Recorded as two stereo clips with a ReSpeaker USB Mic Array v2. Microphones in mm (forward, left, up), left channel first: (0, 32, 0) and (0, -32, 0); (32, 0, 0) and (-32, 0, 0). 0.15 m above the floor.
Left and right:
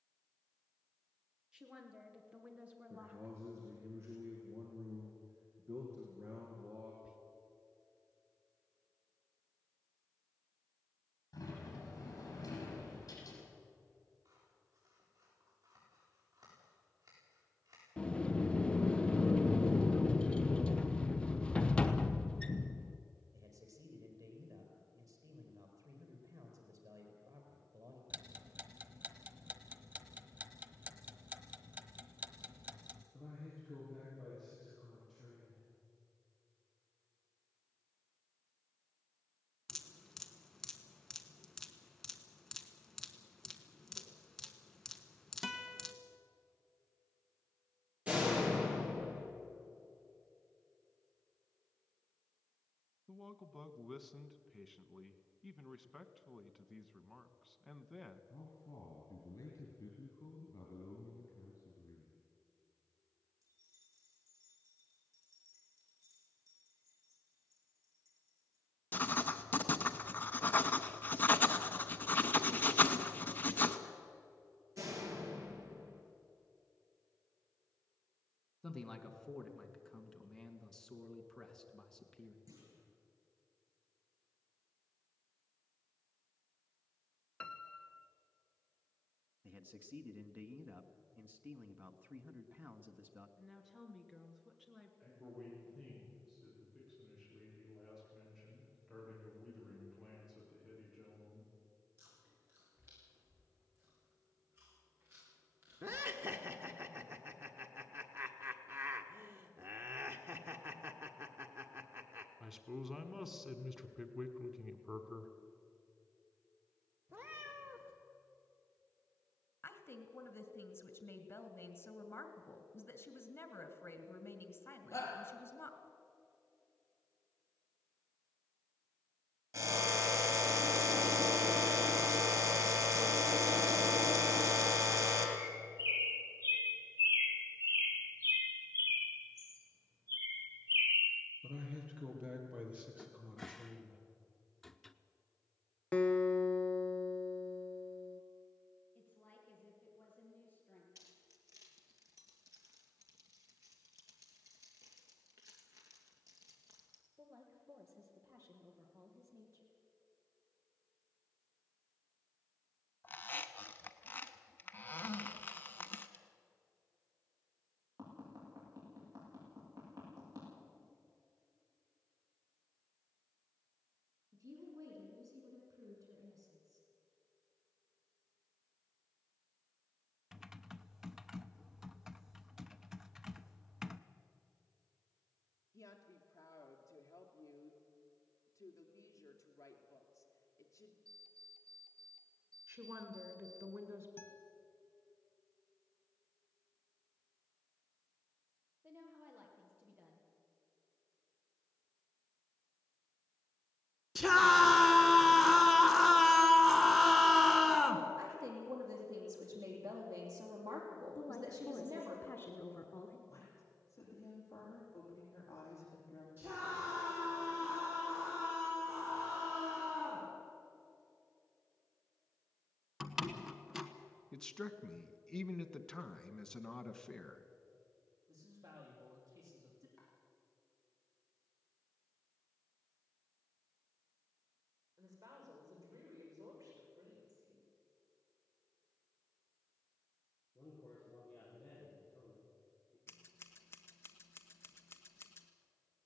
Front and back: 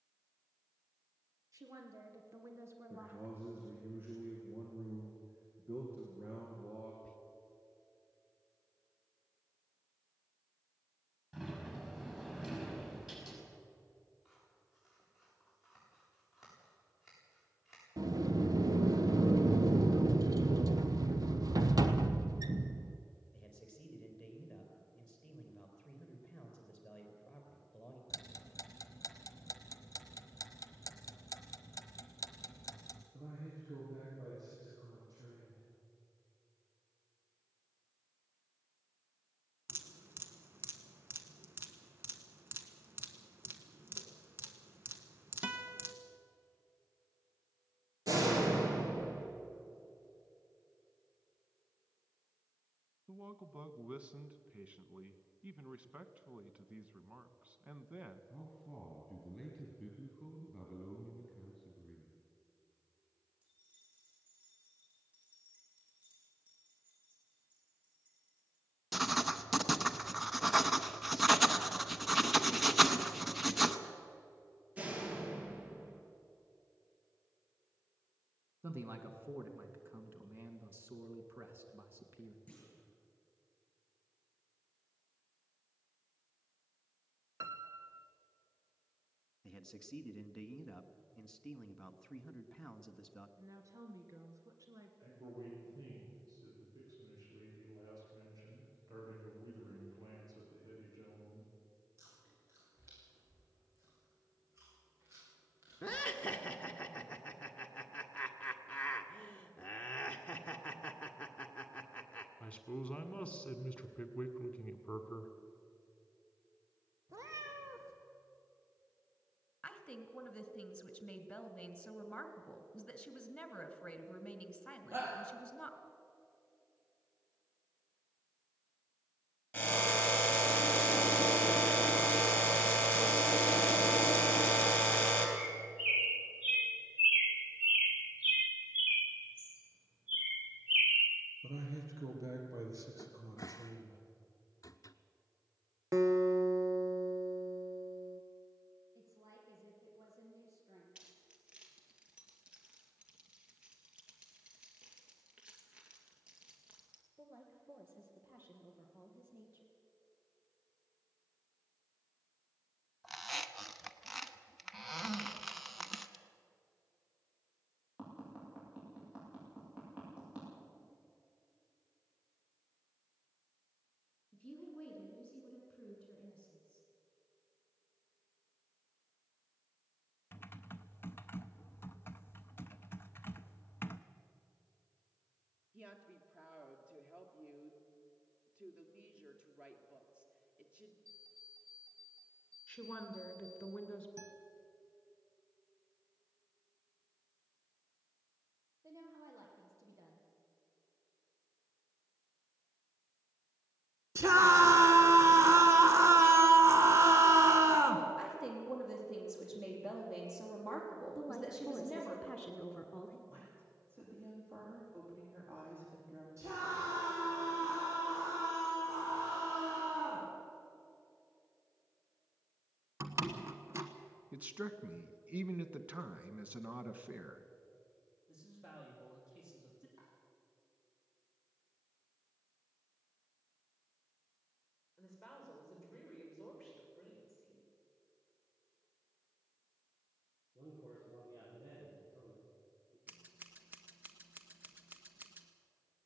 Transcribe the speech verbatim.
She wondered if the windows were Their locked. houses are usually one room, built of round log. They had succeeded in digging it up and stealing about three hundred pounds of this valuable property belonging to them. But I had to go back by the six o'clock train. The Wogglebug listened patiently, even respectfully to these remarks, and then, How far do the later biblical Babylonian accounts agree? Something like a fort it might become to a man thus sorely pressed by superior. They had succeeded in digging it up and stealing about three hundred pounds of this valuable. And now tell me, girls, what shall I... Agraweight things, said the vixenish lady last mentioned, darting a withering glance at the heady gentleman. I suppose I must, said Mister Pickwick, looking at Perker. I think one of the things which made Belvane so remarkable was that she was never afraid of remaining silent when she was not. But I had to go back by the six o'clock train. It's like as if it was a new strength. The like force has the passion over all his nature. If you had waited, Lucy would have proved her innocence. He ought to be proud to help you to the leisure to write books. It should... She wondered if the windows... They know how I like things to be done. I think one of the things which made Belvane so remarkable was that she was never passion over all his... What? Said the young farmer, opening her eyes and unraveling... It struck me, even at the time, as an odd affair. This is valuable in cases of... An espousal is a dreary absorption of brilliancy. One course wore me out badly in prose.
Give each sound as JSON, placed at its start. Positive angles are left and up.
{"t": 1.5, "sound": "a woman speaking", "azimuth_deg": -165, "distance_m": 3.5}
{"t": 2.9, "sound": "a man speaking", "azimuth_deg": -130, "distance_m": 3.0}
{"t": 7.0, "sound": "whispering", "azimuth_deg": -50, "distance_m": 1.7}
{"t": 11.3, "sound": "a sliding door", "azimuth_deg": 100, "distance_m": 6.5}
{"t": 14.2, "sound": "scissors", "azimuth_deg": -95, "distance_m": 9.0}
{"t": 18.0, "sound": "a sliding door", "azimuth_deg": 160, "distance_m": 1.0}
{"t": 23.3, "sound": "a man speaking", "azimuth_deg": -75, "distance_m": 4.0}
{"t": 28.1, "sound": "ticking", "azimuth_deg": -30, "distance_m": 1.2}
{"t": 33.1, "sound": "a man speaking", "azimuth_deg": 180, "distance_m": 6.0}
{"t": 39.7, "sound": "dripping", "azimuth_deg": 170, "distance_m": 1.5}
{"t": 45.4, "sound": "a guitar", "azimuth_deg": -170, "distance_m": 1.2}
{"t": 48.1, "sound": "a door slam", "azimuth_deg": -160, "distance_m": 4.0}
{"t": 53.1, "sound": "a man speaking", "azimuth_deg": 180, "distance_m": 1.0}
{"t": 58.3, "sound": "a man speaking", "azimuth_deg": 90, "distance_m": 3.0}
{"t": 63.4, "sound": "keys jangling", "azimuth_deg": -115, "distance_m": 7.0}
{"t": 68.9, "sound": "writing", "azimuth_deg": 95, "distance_m": 0.9}
{"t": 74.8, "sound": "a door slam", "azimuth_deg": -115, "distance_m": 3.0}
{"t": 78.6, "sound": "a man speaking", "azimuth_deg": 165, "distance_m": 2.0}
{"t": 82.5, "sound": "a clunk", "azimuth_deg": -75, "distance_m": 7.5}
{"t": 87.4, "sound": "a piano", "azimuth_deg": 160, "distance_m": 1.1}
{"t": 89.4, "sound": "a man speaking", "azimuth_deg": -75, "distance_m": 1.1}
{"t": 93.4, "sound": "a woman speaking", "azimuth_deg": -175, "distance_m": 2.5}
{"t": 95.0, "sound": "a man speaking", "azimuth_deg": -170, "distance_m": 9.5}
{"t": 102.0, "sound": "chewing", "azimuth_deg": -135, "distance_m": 9.5}
{"t": 105.8, "sound": "laughter", "azimuth_deg": -65, "distance_m": 1.7}
{"t": 112.4, "sound": "a man speaking", "azimuth_deg": -15, "distance_m": 1.5}
{"t": 117.1, "sound": "a cat meowing", "azimuth_deg": -145, "distance_m": 2.5}
{"t": 119.6, "sound": "a woman speaking", "azimuth_deg": 70, "distance_m": 1.9}
{"t": 124.9, "sound": "a shout", "azimuth_deg": 130, "distance_m": 5.0}
{"t": 129.5, "sound": "a drill", "azimuth_deg": -70, "distance_m": 3.0}
{"t": 135.4, "sound": "a bird", "azimuth_deg": -110, "distance_m": 7.5}
{"t": 141.4, "sound": "a man speaking", "azimuth_deg": -155, "distance_m": 3.5}
{"t": 143.0, "sound": "a cupboard door", "azimuth_deg": 5, "distance_m": 0.7}
{"t": 145.9, "sound": "a guitar", "azimuth_deg": 155, "distance_m": 1.5}
{"t": 148.9, "sound": "a woman speaking", "azimuth_deg": 155, "distance_m": 5.0}
{"t": 150.9, "sound": "keys jangling", "azimuth_deg": -110, "distance_m": 2.5}
{"t": 157.2, "sound": "a woman speaking", "azimuth_deg": -125, "distance_m": 4.0}
{"t": 163.0, "sound": "a squeak", "azimuth_deg": 85, "distance_m": 1.0}
{"t": 168.0, "sound": "tapping", "azimuth_deg": -110, "distance_m": 9.0}
{"t": 174.3, "sound": "a woman speaking", "azimuth_deg": -75, "distance_m": 8.0}
{"t": 180.3, "sound": "typing on a keyboard", "azimuth_deg": -15, "distance_m": 0.6}
{"t": 185.7, "sound": "a woman speaking", "azimuth_deg": 110, "distance_m": 2.5}
{"t": 191.1, "sound": "an alarm clock", "azimuth_deg": 175, "distance_m": 1.9}
{"t": 192.7, "sound": "a woman speaking", "azimuth_deg": -65, "distance_m": 2.5}
{"t": 194.2, "sound": "a guitar", "azimuth_deg": 140, "distance_m": 1.3}
{"t": 198.8, "sound": "a woman speaking", "azimuth_deg": -145, "distance_m": 4.0}
{"t": 204.2, "sound": "a scream", "azimuth_deg": -175, "distance_m": 2.5}
{"t": 208.2, "sound": "a woman speaking", "azimuth_deg": -100, "distance_m": 5.5}
{"t": 211.2, "sound": "a woman speaking", "azimuth_deg": 80, "distance_m": 1.6}
{"t": 213.3, "sound": "a woman speaking", "azimuth_deg": 130, "distance_m": 9.0}
{"t": 216.4, "sound": "a scream", "azimuth_deg": -145, "distance_m": 7.5}
{"t": 223.0, "sound": "a door slam", "azimuth_deg": -170, "distance_m": 1.2}
{"t": 224.3, "sound": "a man speaking", "azimuth_deg": 155, "distance_m": 1.1}
{"t": 228.3, "sound": "a man speaking", "azimuth_deg": -105, "distance_m": 7.5}
{"t": 230.0, "sound": "chopping", "azimuth_deg": 170, "distance_m": 9.0}
{"t": 235.0, "sound": "a woman speaking", "azimuth_deg": -90, "distance_m": 8.5}
{"t": 240.6, "sound": "a man speaking", "azimuth_deg": 165, "distance_m": 6.5}
{"t": 243.1, "sound": "scissors", "azimuth_deg": 125, "distance_m": 1.4}